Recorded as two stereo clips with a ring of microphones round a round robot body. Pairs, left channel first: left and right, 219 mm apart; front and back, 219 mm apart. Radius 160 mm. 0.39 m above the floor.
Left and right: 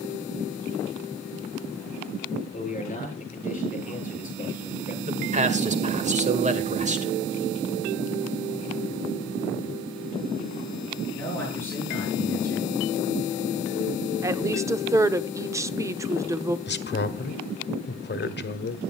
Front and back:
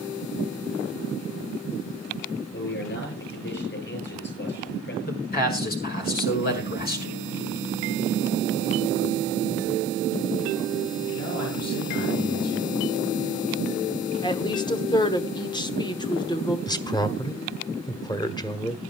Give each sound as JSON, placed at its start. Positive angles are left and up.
{"t": 2.5, "sound": "a man speaking", "azimuth_deg": 35, "distance_m": 8.0}
{"t": 5.0, "sound": "a man speaking", "azimuth_deg": -40, "distance_m": 2.0}
{"t": 11.1, "sound": "a man speaking", "azimuth_deg": 10, "distance_m": 5.5}
{"t": 14.2, "sound": "a woman speaking", "azimuth_deg": -35, "distance_m": 0.8}
{"t": 16.7, "sound": "a man speaking", "azimuth_deg": 70, "distance_m": 1.3}